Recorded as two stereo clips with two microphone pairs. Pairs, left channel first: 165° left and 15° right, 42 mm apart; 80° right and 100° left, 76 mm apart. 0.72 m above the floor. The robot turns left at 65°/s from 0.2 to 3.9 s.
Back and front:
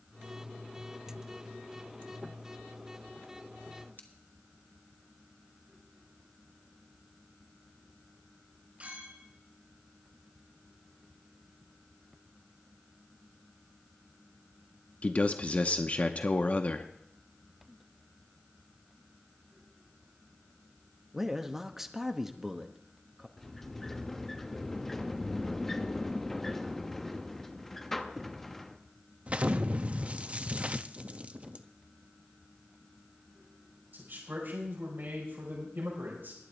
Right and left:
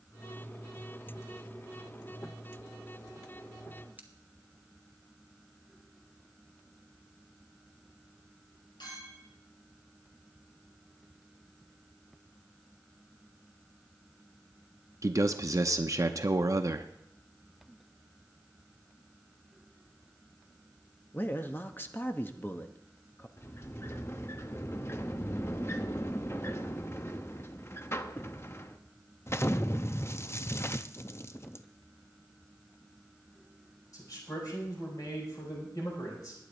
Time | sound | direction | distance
4.0 | scissors | 155° left | 1.5 m
8.8 | a clink | 70° right | 9.5 m
15.0 | a man speaking | 120° left | 0.8 m
21.1 | a man speaking | 80° right | 0.9 m
23.4 | a sliding door | 115° right | 0.8 m
29.3 | an explosion | 50° right | 0.5 m
33.9 | a man speaking | 45° right | 4.5 m